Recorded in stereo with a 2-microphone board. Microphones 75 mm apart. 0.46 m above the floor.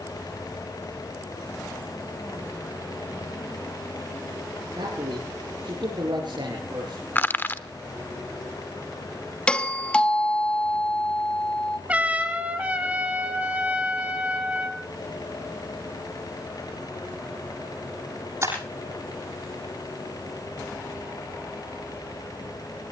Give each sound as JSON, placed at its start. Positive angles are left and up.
{"t": 4.7, "sound": "a man speaking", "side_deg": -80, "distance_m": 7.0}
{"t": 7.2, "sound": "crushing", "side_deg": 25, "distance_m": 0.8}
{"t": 9.5, "sound": "a doorbell", "side_deg": 15, "distance_m": 1.7}
{"t": 11.9, "sound": "a trumpet", "side_deg": -20, "distance_m": 2.5}
{"t": 18.4, "sound": "breaking glass", "side_deg": -40, "distance_m": 10.0}